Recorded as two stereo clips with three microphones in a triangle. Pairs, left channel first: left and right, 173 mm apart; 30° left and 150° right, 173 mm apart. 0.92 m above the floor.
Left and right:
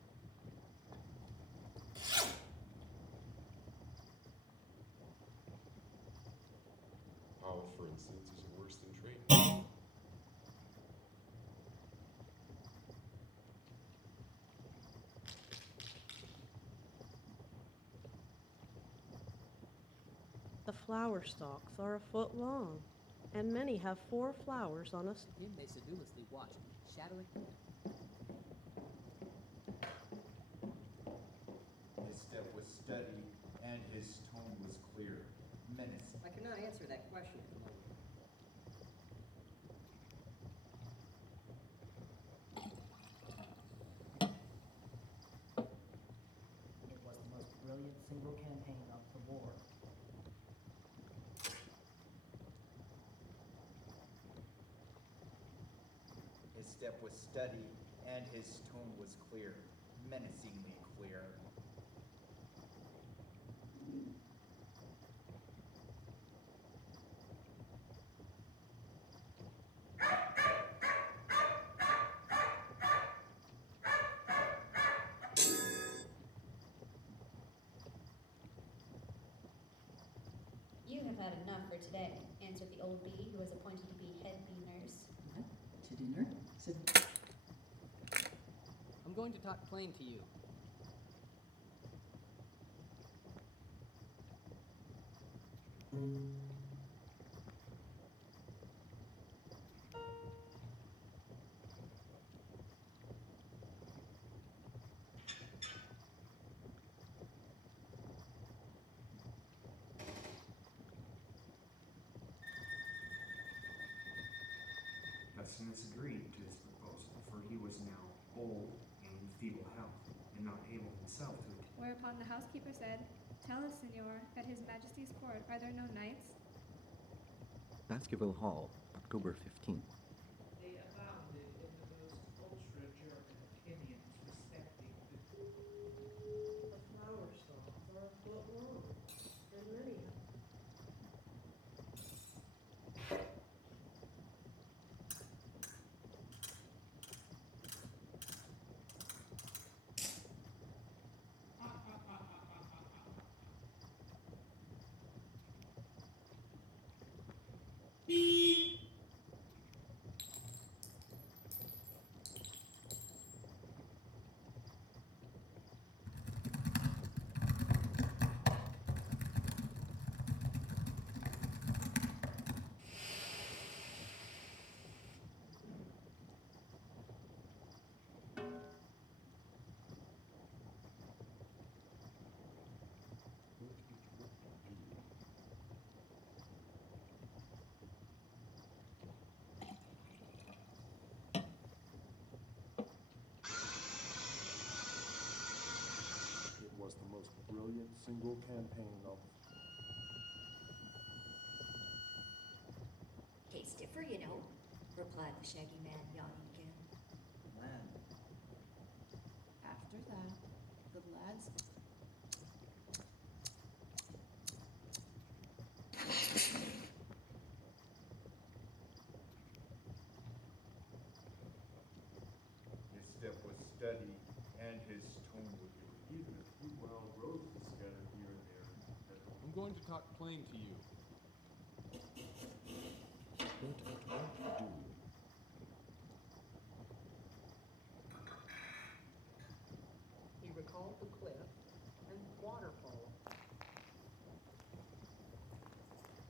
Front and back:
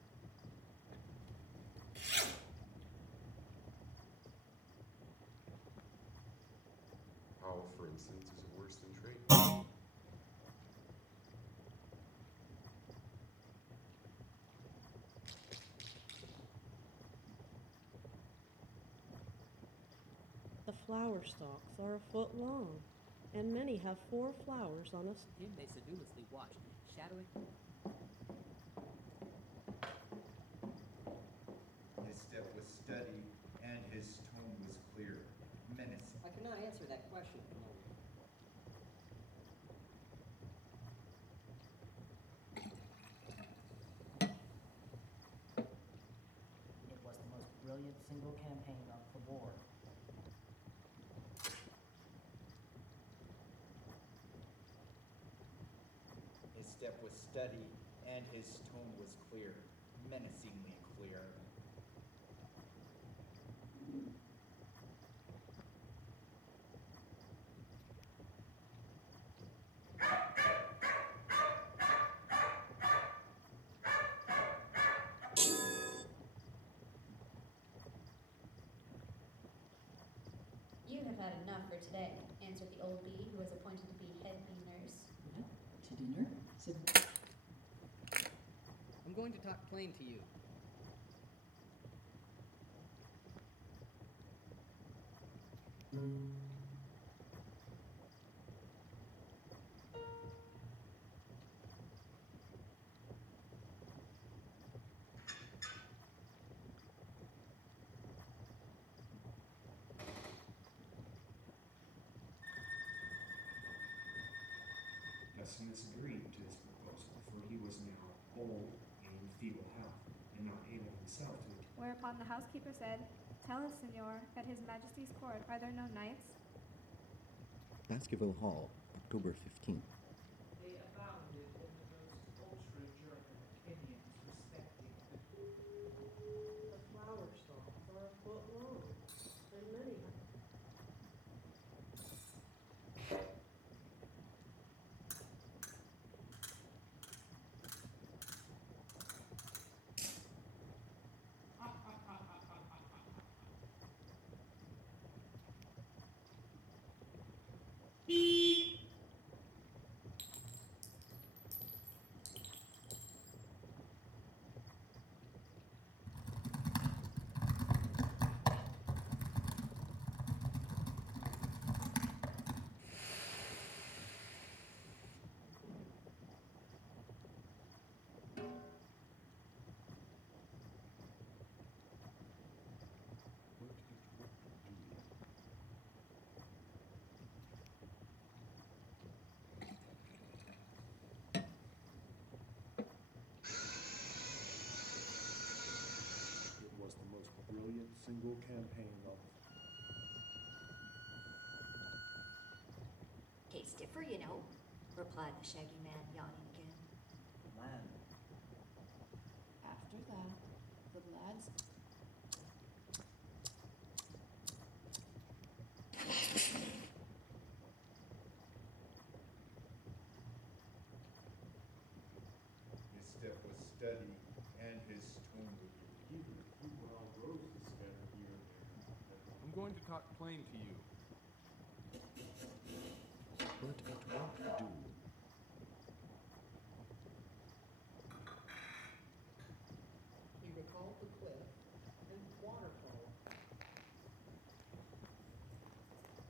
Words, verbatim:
How, for instance, is it worse than trade? The flower stalks are a foot long, and many have four flowers on a stalk. Him they sedulously watched, shadowing. His step was steady, and his tone was clear, menacing. I cannot answer that question at the moment. It was the most brilliant single campaign of the war. His step was steady, and his tone was clear, menacingly clear. You have had enough for today, answered the old bee who was appointed to be head bee nurse. What? To dinner? Sit. I'm going to talk plain to you. Festinus agreed to this proposal, for he was now old and in feeble health, and not able himself to. Whereupon the housekeeper said, "Tell us, Signor, at His Majesty's court are there no knights?" Baskerville Hall, October fifteenth. They abounded in the most ultra-German opinions respecting the... The flower stalks are a foot long, and many have. The most brilliant single campaign of Case differ, you know, replied the shaggy man, yawning again. Land. After that, the lads his step was steady, and his tone was even a few wild roses scattered here and there. I'm going to talk plain to you. But at what do? He recalled the cliff and waterfall.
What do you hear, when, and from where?
0.9 s a zipper: 155° right, 1.8 m
7.4 s a man speaking: 40° right, 3 m
9.3 s a clunk: 80° right, 0.6 m
15.2 s a pop: 175° right, 8 m
20.7 s a woman speaking: 175° left, 0.6 m
25.4 s a man speaking: 140° left, 1.0 m
27.4 s running footsteps: 90° left, 3 m; by 33.0 s 145° left, 7.5 m
32.0 s a man speaking: 150° right, 5 m
36.2 s a man speaking: 95° right, 3 m
42.6 s a clink: 30° left, 0.6 m
46.9 s a man speaking: 60° right, 4.5 m
51.4 s a crack: 40° right, 5.5 m
56.5 s a man speaking: 25° right, 3 m
63.5 s a whoosh: 125° left, 7 m
70.0 s a dog barking: 115° right, 4 m
75.4 s a chime: 90° right, 0.9 m
80.9 s a woman speaking: 150° left, 4.5 m
85.2 s a woman speaking: 105° right, 9 m
86.9 s crushing: 115° right, 0.5 m
89.0 s a man speaking: 35° left, 0.8 m
95.9 s a piano: 165° right, 7 m
99.9 s a piano: 25° right, 3 m
105.2 s a squeak: 40° right, 2.5 m
110.0 s a gunshot: 50° right, 5 m
112.4 s a violin: 110° left, 1.7 m
115.3 s a man speaking: 165° left, 7 m
121.8 s a woman speaking: 70° right, 1.6 m
127.9 s a man speaking: 10° right, 0.5 m
130.6 s a woman speaking: 135° left, 8.5 m
135.3 s an alarm: 130° right, 8 m
136.7 s a woman speaking: 80° right, 3 m
139.1 s cutlery clinking: 40° right, 7 m
143.0 s a thud: 175° left, 9 m
145.1 s cutlery clinking: 45° right, 6 m
150.0 s crumpling: straight behind, 4 m
151.6 s laughter: 130° left, 7 m
158.1 s a car horn: 115° left, 7.5 m
160.2 s a clink: 100° right, 4 m
166.1 s typing on a keyboard: 95° left, 2 m
172.8 s a splash: 50° right, 3.5 m
175.3 s a whoosh: 125° left, 6 m
178.4 s a snare drum: 5° right, 2.5 m
183.6 s a man speaking: 65° right, 5 m
189.6 s a clink: 40° left, 0.5 m
193.4 s a scream: 175° right, 6.5 m
196.6 s a man speaking: 155° right, 1.3 m
199.5 s a violin: 45° right, 4 m
203.5 s a woman speaking: 65° right, 3 m
207.5 s a man speaking: 105° left, 5 m
209.6 s a woman speaking: 105° right, 2 m
211.6 s ticking: 90° right, 0.8 m
215.9 s a sneeze: 65° left, 0.8 m
222.9 s a man speaking: 170° right, 4.5 m
225.8 s a man speaking: 165° left, 8 m
229.4 s a man speaking: 100° left, 1.0 m
231.9 s chopping: 140° right, 9 m
233.6 s a man speaking: 60° right, 1.0 m
238.1 s a clink: 120° left, 10 m
240.4 s a woman speaking: 170° left, 3.5 m
243.3 s footsteps: 160° right, 3 m; by 246.2 s 160° left, 3.5 m